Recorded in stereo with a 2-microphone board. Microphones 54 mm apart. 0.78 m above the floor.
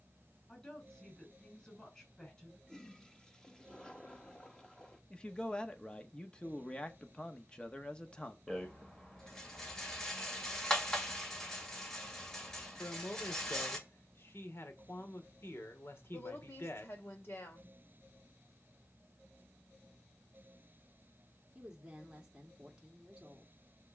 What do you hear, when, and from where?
0.5 s a woman speaking: 15° left (ahead or behind), 4.5 m
2.7 s a toilet flushing: 15° left (ahead or behind), 1.1 m
5.1 s a man speaking: 20° left (ahead or behind), 1.0 m
8.5 s a rattle: 10° left (ahead or behind), 2 m
12.8 s a man speaking: 50° left (ahead or behind), 2 m
16.1 s a woman speaking: 50° left (ahead or behind), 2.5 m
21.6 s a woman speaking: 15° right (ahead or behind), 1.7 m